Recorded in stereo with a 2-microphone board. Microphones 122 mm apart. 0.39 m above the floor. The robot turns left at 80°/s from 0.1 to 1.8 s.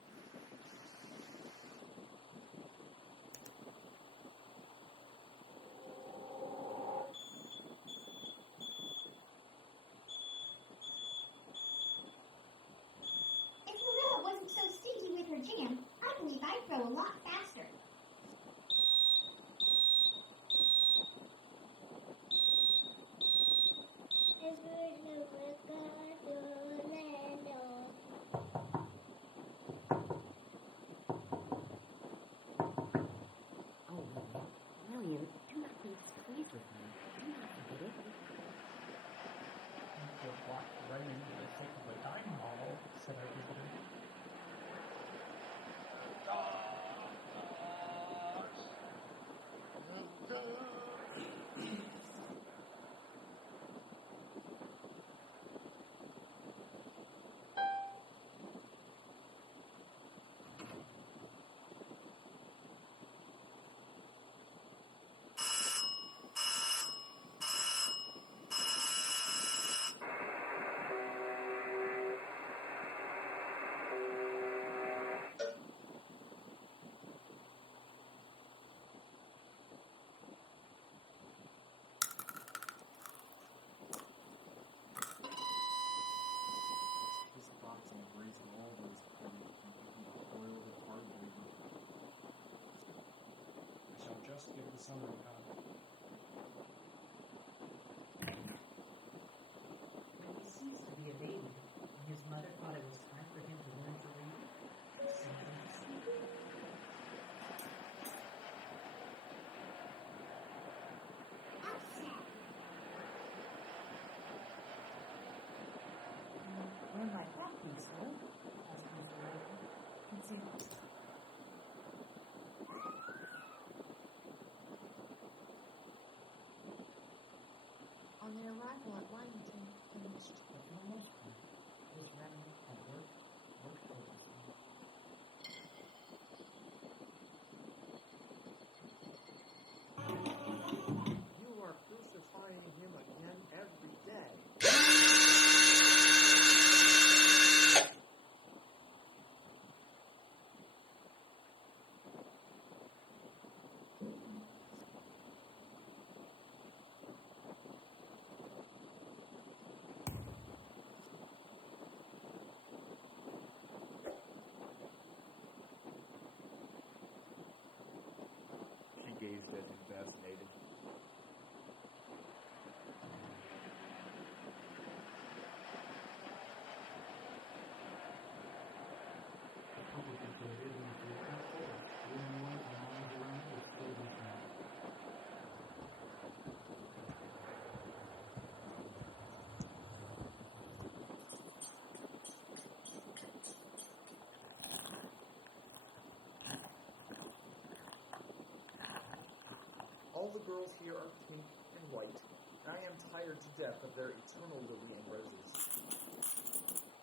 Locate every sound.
3.3 s a finger snap: 25° left (ahead or behind), 0.8 m
5.5 s a whoosh: 75° right (ahead or behind), 3 m
7.1 s an alarm: 20° left (ahead or behind), 5 m
13.7 s a woman speaking: 30° left (ahead or behind), 2.5 m
18.7 s a fire alarm: 5° left (ahead or behind), 2 m
24.4 s singing: 50° left (ahead or behind), 1.7 m
28.3 s knocking: 25° right (ahead or behind), 1.4 m
33.9 s a woman speaking: 10° right (ahead or behind), 0.8 m
40.0 s a man speaking: 35° left (ahead or behind), 2 m
45.9 s singing: 45° right (ahead or behind), 0.6 m
51.1 s throat clearing: 20° left (ahead or behind), 5.5 m
57.6 s a piano: 40° right (ahead or behind), 0.9 m
60.4 s a rattle: 10° right (ahead or behind), 3.5 m
65.4 s a doorbell: centre (ahead or behind), 1.9 m
70.0 s a buzzer: 20° right (ahead or behind), 6 m
75.4 s a cowbell: 5° left (ahead or behind), 4 m
82.0 s chewing: centre (ahead or behind), 0.8 m
85.2 s a violin: 35° right (ahead or behind), 2.5 m
87.3 s a man speaking: 30° right (ahead or behind), 2 m
93.9 s a man speaking: centre (ahead or behind), 2 m
98.2 s a splash: 15° right (ahead or behind), 1.6 m
100.2 s a man speaking: 15° right (ahead or behind), 6 m
105.0 s a chime: 70° right (ahead or behind), 3.5 m
111.6 s a child speaking: 5° left (ahead or behind), 3 m
116.3 s a woman speaking: 20° right (ahead or behind), 2.5 m
120.6 s a finger snap: 40° right (ahead or behind), 4.5 m
122.7 s a baby crying: 15° right (ahead or behind), 6.5 m
128.2 s a woman speaking: 30° left (ahead or behind), 1.5 m
130.5 s a man speaking: 10° left (ahead or behind), 2.5 m
135.4 s a dropped coin: 40° right (ahead or behind), 1.5 m
140.0 s singing: 65° right (ahead or behind), 2.0 m
141.3 s a man speaking: 25° left (ahead or behind), 1.5 m
144.6 s a drill: 5° left (ahead or behind), 1.5 m
154.0 s a toilet flushing: 55° right (ahead or behind), 2.5 m
160.1 s a thud: 20° left (ahead or behind), 0.8 m
164.0 s a whoosh: 20° right (ahead or behind), 1.1 m
169.0 s a man speaking: 15° right (ahead or behind), 0.8 m
173.0 s a gunshot: 40° left (ahead or behind), 1.0 m
179.8 s a man speaking: 15° left (ahead or behind), 2.5 m
185.5 s footsteps: 30° right (ahead or behind), 2.5 m; by 191.1 s 25° right (ahead or behind), 1.3 m
191.2 s scissors: 15° left (ahead or behind), 5 m
194.2 s chewing: 15° left (ahead or behind), 0.9 m
200.1 s a man speaking: 30° right (ahead or behind), 1.3 m
205.5 s a dropped coin: 60° left (ahead or behind), 0.7 m